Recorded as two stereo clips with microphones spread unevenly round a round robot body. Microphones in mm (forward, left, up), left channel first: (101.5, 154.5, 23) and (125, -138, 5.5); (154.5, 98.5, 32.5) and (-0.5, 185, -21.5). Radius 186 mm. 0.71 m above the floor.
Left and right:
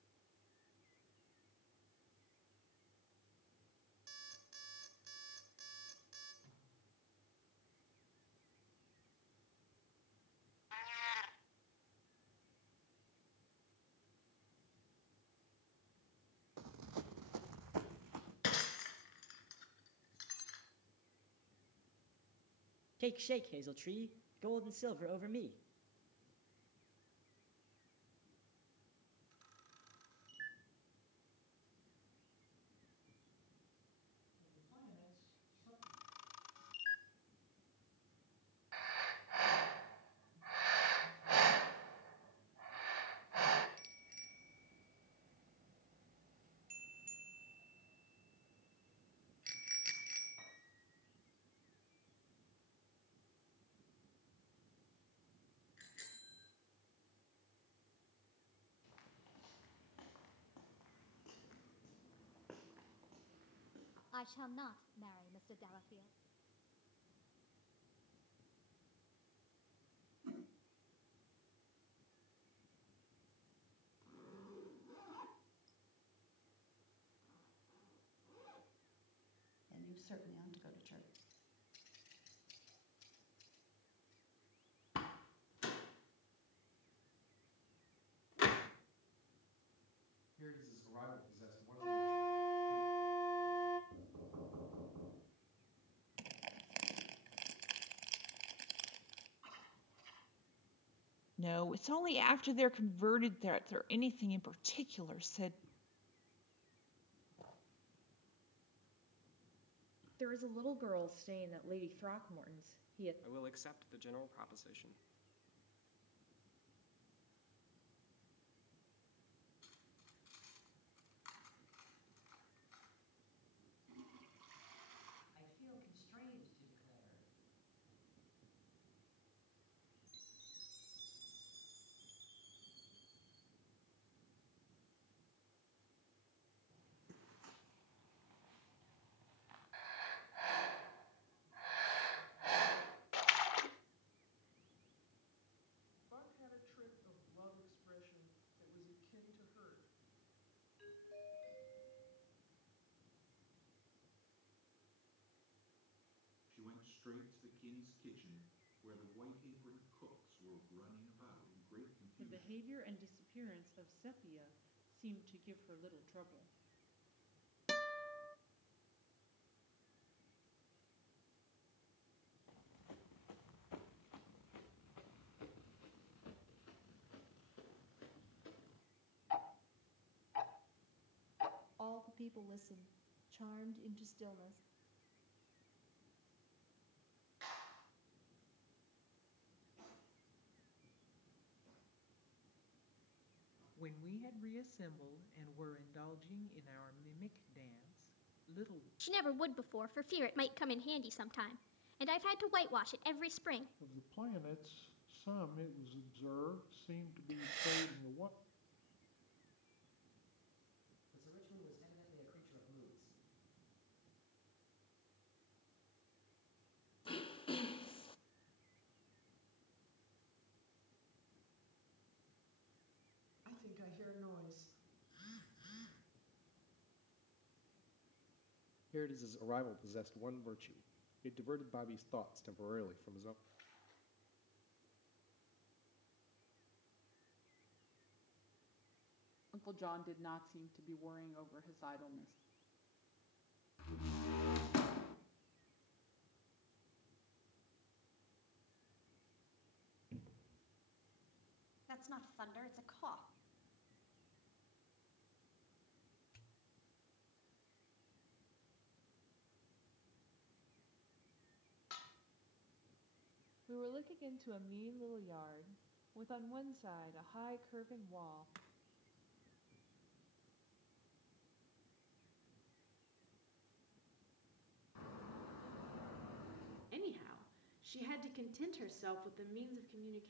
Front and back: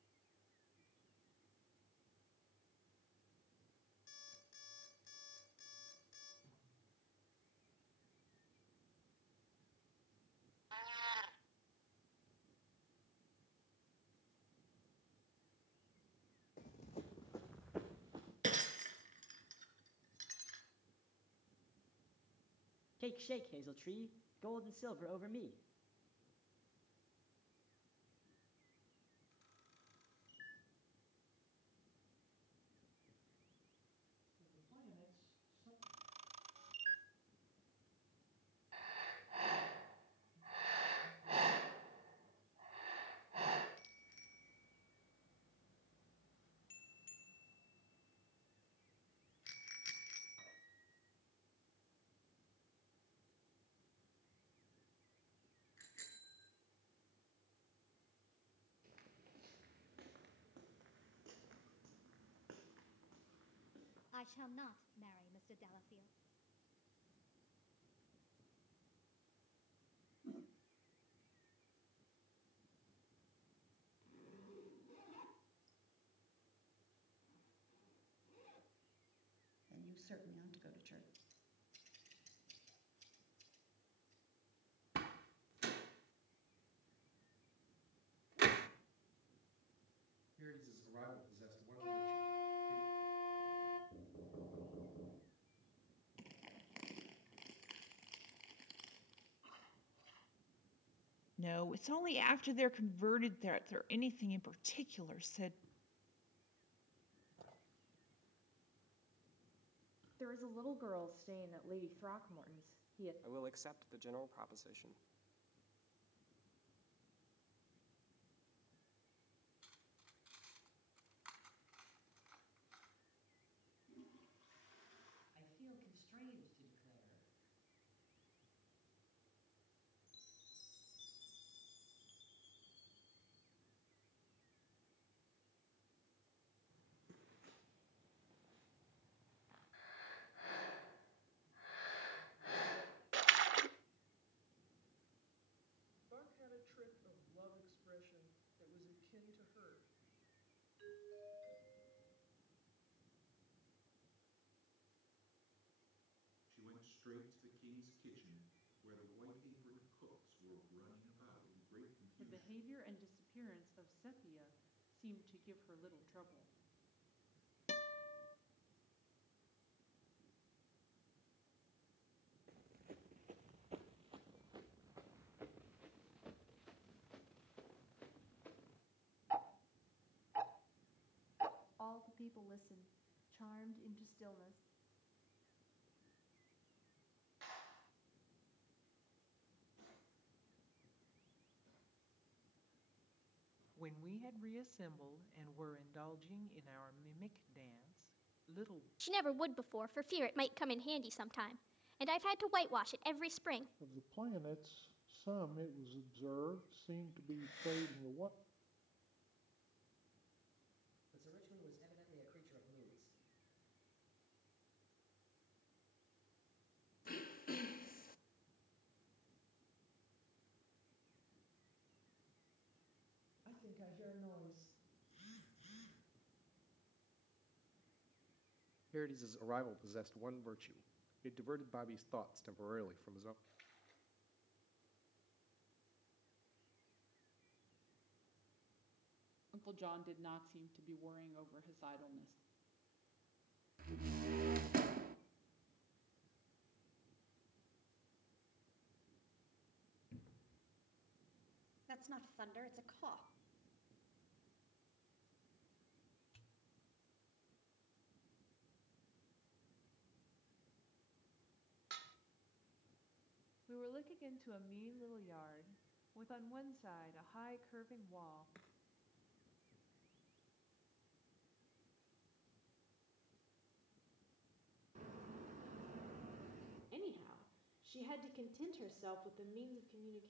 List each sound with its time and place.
4.1 s an alarm clock: 45° right, 3.5 m
6.4 s a snare drum: 110° right, 9.5 m
10.7 s a cat meowing: 75° left, 0.8 m
16.6 s running footsteps: 60° right, 1.5 m; by 18.3 s 130° right, 2 m
18.4 s breaking glass: 100° left, 2.5 m
23.0 s a man speaking: 130° right, 0.6 m
29.3 s a camera shutter: 45° right, 2 m
34.4 s a man speaking: 95° left, 8.5 m
35.8 s a camera shutter: 85° left, 0.6 m
38.7 s breathing: 135° right, 0.8 m
43.8 s a bicycle bell: 25° right, 3 m
50.4 s a piano: 170° right, 3.5 m
55.8 s a bicycle bell: 45° left, 7 m
58.8 s footsteps: 110° left, 3.5 m; by 64.0 s 145° right, 2.5 m
64.1 s a woman speaking: 25° left, 0.9 m
70.2 s a whoosh: 95° right, 9 m
74.0 s a zipper: 15° left, 4 m
79.7 s a woman speaking: 125° left, 4 m
81.1 s scissors: 100° left, 7.5 m
85.0 s a door slam: 150° left, 1.1 m
90.4 s a man speaking: 135° left, 5 m
91.8 s a flute: 15° left, 4 m
93.9 s knocking: 70° right, 6.5 m
96.2 s crushing: 110° right, 0.9 m
99.4 s chewing: 135° right, 10 m
101.4 s a woman speaking: 25° left, 0.7 m
105.6 s a thud: 170° left, 7 m
110.2 s a woman speaking: 145° right, 0.8 m
113.2 s a man speaking: 115° left, 0.8 m
119.6 s cutlery clinking: 65° left, 3.5 m
123.9 s a toilet flushing: 85° right, 3.5 m
125.3 s a man speaking: 105° left, 9 m
130.1 s a chime: 30° right, 3 m
136.7 s footsteps: 165° right, 1.7 m; by 139.6 s 120° right, 5 m
139.7 s breathing: 90° right, 3.5 m
143.1 s a splash: 130° left, 0.6 m
146.1 s a woman speaking: 135° left, 4 m
150.8 s a doorbell: 175° right, 7 m
156.5 s a man speaking: 170° right, 7 m
162.2 s a woman speaking: 135° right, 1.3 m
167.7 s a guitar: 5° right, 0.5 m
172.5 s running footsteps: 115° left, 2.5 m; by 178.8 s 50° left, 6 m
179.3 s ticking: 80° left, 1.7 m
181.8 s a woman speaking: 130° right, 1.2 m
187.4 s a clap: 150° right, 8.5 m
189.8 s cutlery clinking: 160° right, 9.5 m
193.8 s a woman speaking: 100° left, 1.0 m
199.0 s a woman speaking: 85° left, 0.6 m
203.8 s a man speaking: 100° left, 1.0 m
207.3 s breathing: 90° right, 1.9 m
211.1 s a man speaking: 140° left, 4 m
217.1 s throat clearing: 20° left, 0.8 m
223.4 s a woman speaking: 135° right, 3 m
225.0 s a phone buzzing: 20° left, 3.5 m
228.9 s a man speaking: 135° left, 0.5 m
233.4 s a splash: 60° left, 8 m
239.5 s a woman speaking: 175° left, 0.9 m
243.8 s a door slam: 135° left, 1.1 m
250.1 s a cupboard door: 40° right, 1.4 m
251.9 s a woman speaking: 130° left, 1.9 m
256.3 s a pop: 35° left, 1.4 m
261.9 s dishes clattering: 150° left, 1.2 m
263.7 s a woman speaking: 140° right, 0.8 m
268.6 s chopping: 105° right, 1.3 m
274.9 s a door slam: 100° left, 6 m
276.9 s a woman speaking: 145° right, 1.6 m